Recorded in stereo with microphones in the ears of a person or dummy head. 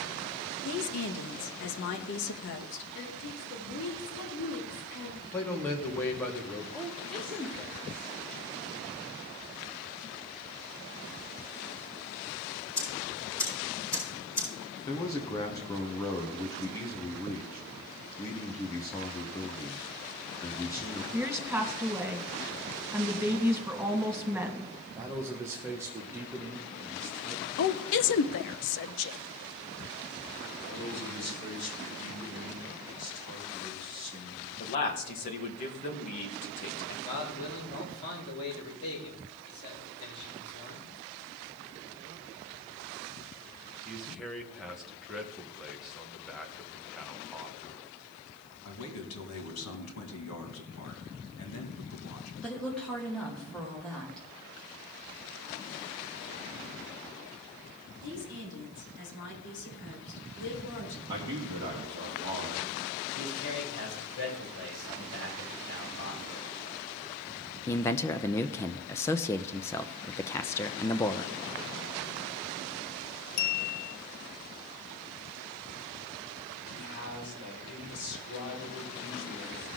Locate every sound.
0.7 s a woman speaking: 65° left (ahead or behind), 1.4 m
3.0 s a woman speaking: 60° left (ahead or behind), 2.5 m
5.3 s a man speaking: 10° left (ahead or behind), 1.7 m
6.7 s a woman speaking: 5° left (ahead or behind), 1.1 m
12.8 s ticking: 20° left (ahead or behind), 6 m
14.9 s a man speaking: 20° left (ahead or behind), 1.1 m
21.1 s a woman speaking: 15° right (ahead or behind), 1.6 m
24.9 s a man speaking: 10° right (ahead or behind), 0.8 m
27.6 s a woman speaking: 60° left (ahead or behind), 0.7 m
30.6 s a man speaking: 40° left (ahead or behind), 6.5 m
34.6 s a man speaking: 45° left (ahead or behind), 1.7 m
37.0 s a man speaking: 30° left (ahead or behind), 4 m
43.9 s a man speaking: centre (ahead or behind), 1.5 m
48.6 s a man speaking: 80° left, 2 m
52.4 s a woman speaking: 5° left (ahead or behind), 2.5 m
58.0 s a woman speaking: 70° left (ahead or behind), 4.5 m
61.1 s a man speaking: 25° right (ahead or behind), 3 m
63.1 s a man speaking: 60° left (ahead or behind), 5.5 m
67.7 s a man speaking: 15° left (ahead or behind), 0.5 m
73.4 s a clink: 35° left (ahead or behind), 0.6 m
76.7 s a man speaking: 55° left (ahead or behind), 5 m